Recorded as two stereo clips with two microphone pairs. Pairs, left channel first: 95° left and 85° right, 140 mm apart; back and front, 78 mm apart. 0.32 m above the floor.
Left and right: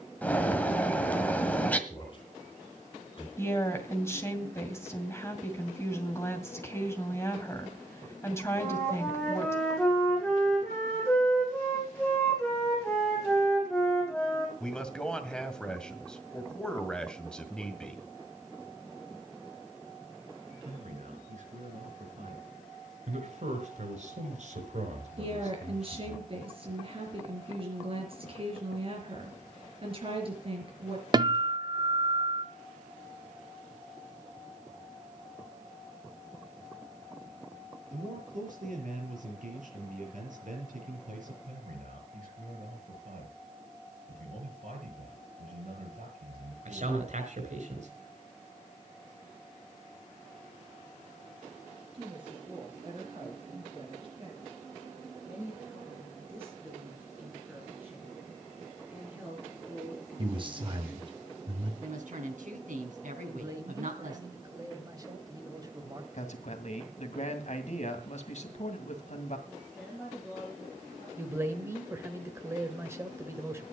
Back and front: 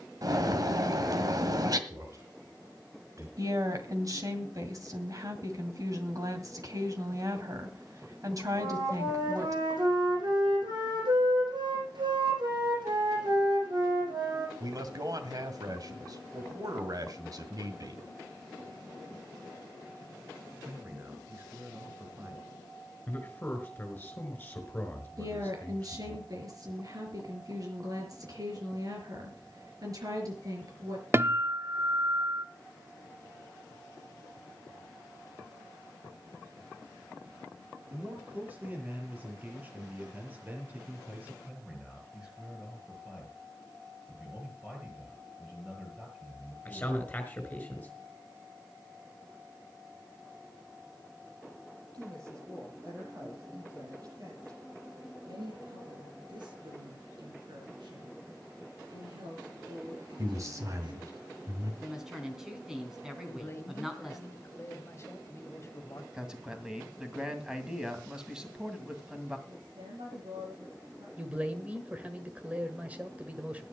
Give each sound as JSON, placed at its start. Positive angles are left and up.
{"t": 0.2, "sound": "a bird", "azimuth_deg": 20, "distance_m": 1.6}
{"t": 1.9, "sound": "a man speaking", "azimuth_deg": 40, "distance_m": 4.0}
{"t": 3.4, "sound": "a woman speaking", "azimuth_deg": 30, "distance_m": 2.5}
{"t": 8.6, "sound": "a flute", "azimuth_deg": 10, "distance_m": 9.0}
{"t": 14.6, "sound": "a man speaking", "azimuth_deg": 15, "distance_m": 2.0}
{"t": 20.6, "sound": "a man speaking", "azimuth_deg": -60, "distance_m": 5.5}
{"t": 23.1, "sound": "a man speaking", "azimuth_deg": -110, "distance_m": 4.0}
{"t": 25.2, "sound": "a woman speaking", "azimuth_deg": -35, "distance_m": 4.5}
{"t": 31.1, "sound": "a guitar", "azimuth_deg": -40, "distance_m": 0.7}
{"t": 37.9, "sound": "a man speaking", "azimuth_deg": -65, "distance_m": 6.0}
{"t": 41.4, "sound": "a man speaking", "azimuth_deg": -75, "distance_m": 7.0}
{"t": 46.6, "sound": "a man speaking", "azimuth_deg": -110, "distance_m": 5.0}
{"t": 51.9, "sound": "a woman speaking", "azimuth_deg": -30, "distance_m": 8.0}
{"t": 55.3, "sound": "a woman speaking", "azimuth_deg": -10, "distance_m": 5.0}
{"t": 60.2, "sound": "a man speaking", "azimuth_deg": -40, "distance_m": 3.0}
{"t": 61.8, "sound": "a woman speaking", "azimuth_deg": -80, "distance_m": 3.5}
{"t": 63.2, "sound": "a man speaking", "azimuth_deg": -140, "distance_m": 2.0}
{"t": 66.1, "sound": "a man speaking", "azimuth_deg": 80, "distance_m": 2.0}
{"t": 69.5, "sound": "a woman speaking", "azimuth_deg": -5, "distance_m": 9.0}
{"t": 71.2, "sound": "a man speaking", "azimuth_deg": -45, "distance_m": 1.6}